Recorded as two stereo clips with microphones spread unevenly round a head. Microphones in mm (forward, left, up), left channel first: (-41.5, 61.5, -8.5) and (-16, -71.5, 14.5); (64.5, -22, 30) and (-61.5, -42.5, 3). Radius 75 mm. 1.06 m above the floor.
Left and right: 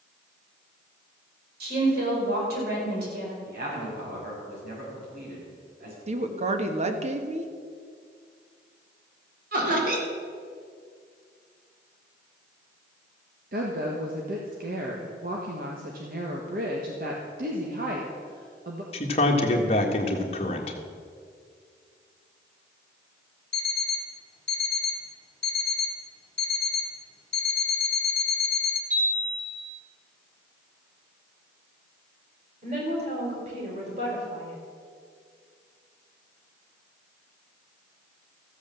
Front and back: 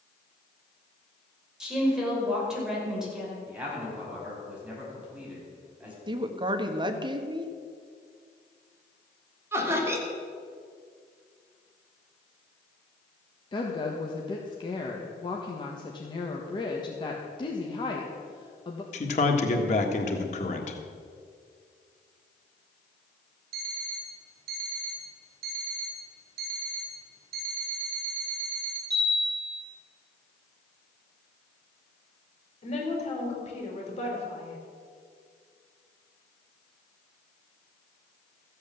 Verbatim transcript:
She and Phil walked to Redmond together. The avenue, however, was never completed as See what Gardy Lead gave me? Gun-Gun was a bit scared, walking on such a narrow bridge at that dizzy height. Abo She tried to get back into the current. And then we'll tell Uncle Peter where the butterfly is.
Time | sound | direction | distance
1.6 | a woman speaking | 85° right | 5.5 m
3.5 | a man speaking | 90° right | 7 m
6.1 | a woman speaking | 120° right | 1.5 m
9.5 | laughter | 100° right | 3 m
13.5 | a woman speaking | 45° right | 1.5 m
18.9 | a man speaking | 55° left | 1.6 m
23.5 | an alarm clock | 170° right | 3 m
28.9 | a chime | 105° right | 5.5 m
32.6 | a woman speaking | 30° right | 4.5 m